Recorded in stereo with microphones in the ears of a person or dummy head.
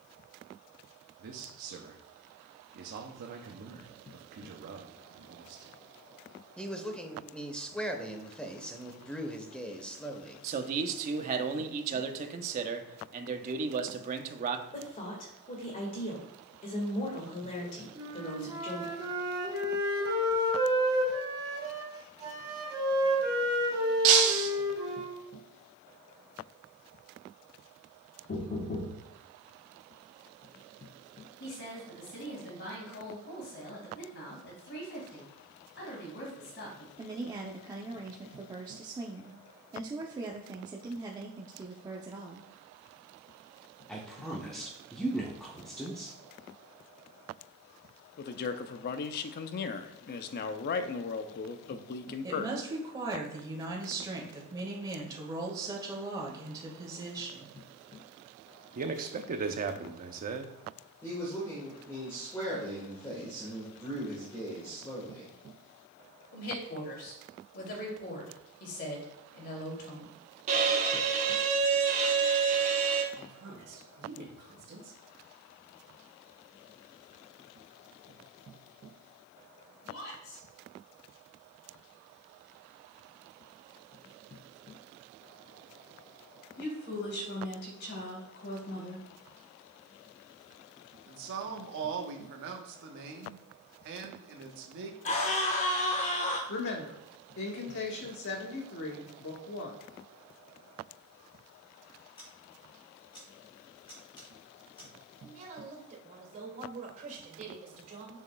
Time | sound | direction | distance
1.2 | a man speaking | 50° right (ahead or behind) | 0.7 m
6.6 | a man speaking | centre (ahead or behind) | 0.9 m
10.4 | a man speaking | 45° right (ahead or behind) | 0.8 m
14.7 | a woman speaking | 45° left (ahead or behind) | 1.8 m
17.9 | a flute | 15° right (ahead or behind) | 2.5 m
24.0 | breaking glass | 40° right (ahead or behind) | 1.1 m
28.3 | knocking | 40° left (ahead or behind) | 1.2 m
31.4 | a woman speaking | 60° left (ahead or behind) | 2 m
37.0 | a woman speaking | 20° right (ahead or behind) | 0.6 m
43.9 | a woman speaking | centre (ahead or behind) | 0.9 m
48.2 | a man speaking | 50° left (ahead or behind) | 0.6 m
52.2 | a woman speaking | 25° right (ahead or behind) | 1.7 m
58.8 | a man speaking | 35° right (ahead or behind) | 0.6 m
61.0 | a man speaking | 20° left (ahead or behind) | 1.4 m
66.3 | a woman speaking | 50° left (ahead or behind) | 3 m
70.5 | a violin | 45° right (ahead or behind) | 1.2 m
73.1 | a woman speaking | 55° right (ahead or behind) | 3 m
79.8 | a woman speaking | 80° left | 2.5 m
86.6 | a woman speaking | 65° left (ahead or behind) | 3 m
91.1 | a man speaking | 60° right (ahead or behind) | 1.0 m
95.0 | a scream | 40° left (ahead or behind) | 0.6 m
96.5 | a woman speaking | 65° left (ahead or behind) | 1.4 m
102.2 | scissors | 30° left (ahead or behind) | 3.5 m
105.2 | a woman speaking | 45° right (ahead or behind) | 2 m